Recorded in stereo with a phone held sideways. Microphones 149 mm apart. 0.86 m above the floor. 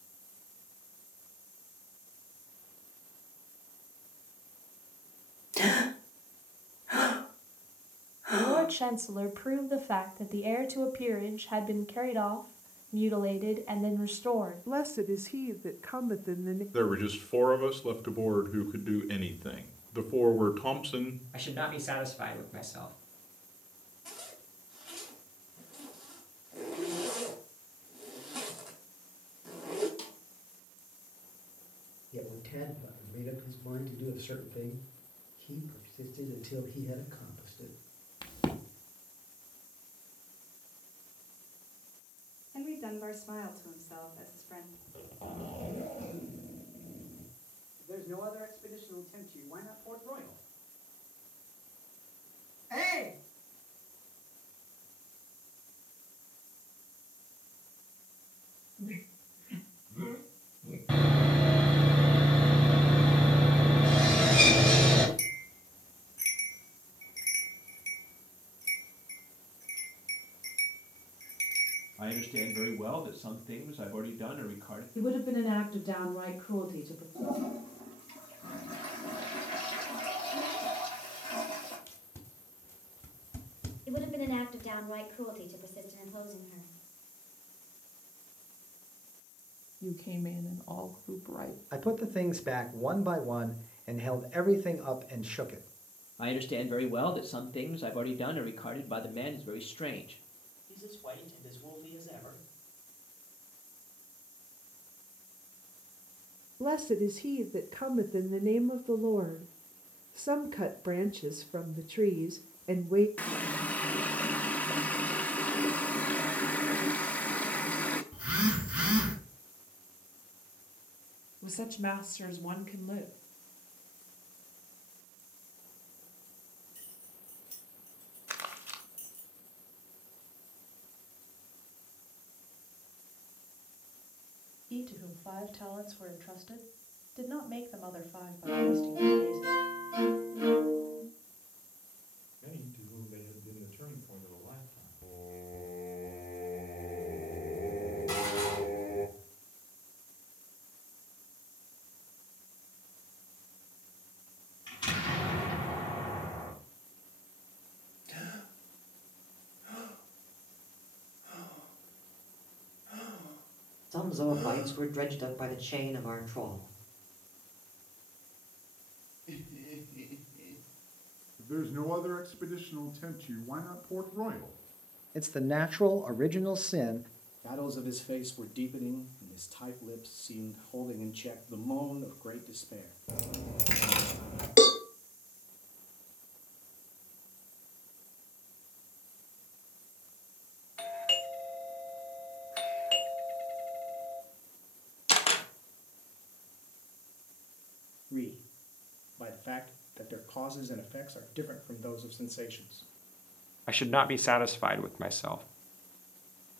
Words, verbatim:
The Lord Chancellor proved the fact that the heir to a peerage had been carried off, mutilated, and then restored. Blessed is he that cometh in the name. There were just four of us left aboard who could do anything. The four were Thompson. I should not be satisfied with myself. Yet when Tad made up his mind to do a certain thing, he persisted until he had accomplished it. Henry Dunbar smiled to himself as his friend. If there's no other expedition will tempt you, why not Port Royal? Hey! I understand very well that some things I've already done are regarded. It would have been an act of downright cruelty to perform. It would have been an act of downright cruelty to persist in imposing her. You came in and all group right. I put the things back one by one and held everything up and shook it. I understand very well that some things I've already done are regarded by the man as very strange. He's as white and as woolly as ever. Blessed is he that cometh in the name of the Lord. Some cut branches from the trees and wait. With such masters one can live. He to whom five talents were entrusted did not make them other five by wasting their days. Many to whom they had been the turning point of a lifetime. Some zoophytes were dredged up by the chain of our trawl. If there's no other expedition will tempt you, why not Port Royal? It's the natural, original sin. Shadows of his face were deepening, and his tight lips seemed holding in check the moan of great despair. Read, by the fact that their causes and effects are different from those of sensations. I should not be satisfied with myself.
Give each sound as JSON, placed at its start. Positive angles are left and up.
{"t": 5.5, "sound": "a gasp", "side_deg": 20, "distance_m": 2.0}
{"t": 8.4, "sound": "a woman speaking", "side_deg": -15, "distance_m": 1.1}
{"t": 14.7, "sound": "a woman speaking", "side_deg": -15, "distance_m": 0.5}
{"t": 16.7, "sound": "a man speaking", "side_deg": 0, "distance_m": 1.0}
{"t": 21.3, "sound": "a man speaking", "side_deg": -5, "distance_m": 5.0}
{"t": 24.1, "sound": "a zipper", "side_deg": -5, "distance_m": 2.5}
{"t": 30.0, "sound": "a snare drum", "side_deg": 40, "distance_m": 1.4}
{"t": 32.1, "sound": "a man speaking", "side_deg": 75, "distance_m": 3.5}
{"t": 38.2, "sound": "a crack", "side_deg": 30, "distance_m": 0.9}
{"t": 42.5, "sound": "a woman speaking", "side_deg": 20, "distance_m": 2.5}
{"t": 44.7, "sound": "a zipper", "side_deg": 50, "distance_m": 1.8}
{"t": 47.8, "sound": "a man speaking", "side_deg": 25, "distance_m": 6.5}
{"t": 52.7, "sound": "a shout", "side_deg": 5, "distance_m": 6.0}
{"t": 58.8, "sound": "a squeak", "side_deg": -5, "distance_m": 4.5}
{"t": 60.9, "sound": "sawing", "side_deg": 5, "distance_m": 2.5}
{"t": 65.2, "sound": "a bell", "side_deg": 25, "distance_m": 1.8}
{"t": 72.0, "sound": "a man speaking", "side_deg": -15, "distance_m": 1.3}
{"t": 75.0, "sound": "a woman speaking", "side_deg": 30, "distance_m": 1.7}
{"t": 77.2, "sound": "a toilet flushing", "side_deg": 35, "distance_m": 4.0}
{"t": 81.9, "sound": "tape being pulled", "side_deg": 15, "distance_m": 1.7}
{"t": 83.9, "sound": "a woman speaking", "side_deg": 50, "distance_m": 3.0}
{"t": 89.8, "sound": "a woman speaking", "side_deg": 20, "distance_m": 1.1}
{"t": 91.7, "sound": "a man speaking", "side_deg": -10, "distance_m": 1.0}
{"t": 96.2, "sound": "a man speaking", "side_deg": 40, "distance_m": 0.9}
{"t": 100.7, "sound": "a man speaking", "side_deg": 35, "distance_m": 4.5}
{"t": 106.6, "sound": "a woman speaking", "side_deg": -30, "distance_m": 0.6}
{"t": 113.2, "sound": "a running tap", "side_deg": 10, "distance_m": 0.7}
{"t": 118.1, "sound": "a phone buzzing", "side_deg": -10, "distance_m": 2.0}
{"t": 121.4, "sound": "a woman speaking", "side_deg": 65, "distance_m": 1.2}
{"t": 126.8, "sound": "keys jangling", "side_deg": 40, "distance_m": 3.0}
{"t": 128.3, "sound": "crumpling", "side_deg": -15, "distance_m": 1.1}
{"t": 134.7, "sound": "a woman speaking", "side_deg": -5, "distance_m": 1.8}
{"t": 138.4, "sound": "a violin", "side_deg": -20, "distance_m": 1.6}
{"t": 142.4, "sound": "a man speaking", "side_deg": 65, "distance_m": 3.5}
{"t": 145.0, "sound": "singing", "side_deg": 75, "distance_m": 0.9}
{"t": 148.1, "sound": "dishes clattering", "side_deg": 25, "distance_m": 3.0}
{"t": 154.7, "sound": "an explosion", "side_deg": 30, "distance_m": 4.5}
{"t": 158.1, "sound": "a gasp", "side_deg": 80, "distance_m": 3.0}
{"t": 163.9, "sound": "a man speaking", "side_deg": 25, "distance_m": 3.0}
{"t": 169.3, "sound": "laughter", "side_deg": 65, "distance_m": 2.0}
{"t": 171.4, "sound": "a man speaking", "side_deg": -10, "distance_m": 2.0}
{"t": 175.2, "sound": "a man speaking", "side_deg": -10, "distance_m": 0.5}
{"t": 177.4, "sound": "a man speaking", "side_deg": 40, "distance_m": 1.2}
{"t": 183.1, "sound": "a dropped coin", "side_deg": 45, "distance_m": 1.1}
{"t": 184.6, "sound": "a cowbell", "side_deg": 55, "distance_m": 0.7}
{"t": 190.8, "sound": "a doorbell", "side_deg": 10, "distance_m": 1.3}
{"t": 195.1, "sound": "a camera shutter", "side_deg": 40, "distance_m": 0.9}
{"t": 198.1, "sound": "a man speaking", "side_deg": 45, "distance_m": 1.1}
{"t": 203.7, "sound": "a man speaking", "side_deg": 10, "distance_m": 0.5}